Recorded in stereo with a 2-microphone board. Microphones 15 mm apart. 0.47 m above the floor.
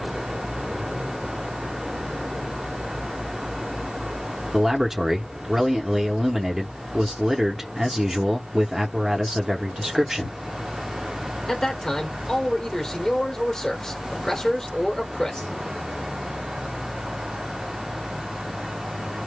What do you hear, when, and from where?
4.5 s a man speaking: 20° right (ahead or behind), 0.8 m
11.5 s a man speaking: 35° left (ahead or behind), 1.4 m